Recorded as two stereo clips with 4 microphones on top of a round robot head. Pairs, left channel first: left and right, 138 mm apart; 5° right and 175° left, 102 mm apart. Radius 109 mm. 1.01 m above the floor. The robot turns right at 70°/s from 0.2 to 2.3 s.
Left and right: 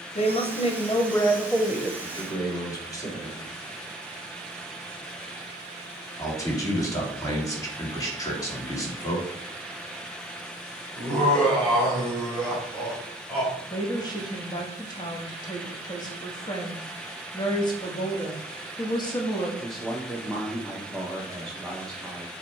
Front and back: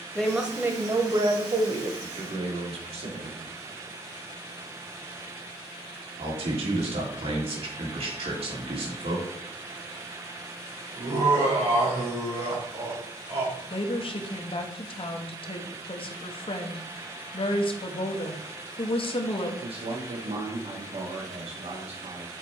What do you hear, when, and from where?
0.1 s a woman speaking: 80° left, 1.0 m; by 1.9 s 160° right, 1.0 m
2.0 s a man speaking: 135° left, 2.5 m; by 3.6 s 155° left, 2.5 m
6.2 s a man speaking: 155° left, 2.5 m
10.9 s laughter: 175° left, 3.5 m
13.7 s a woman speaking: 25° left, 1.2 m
19.6 s a man speaking: 175° left, 1.1 m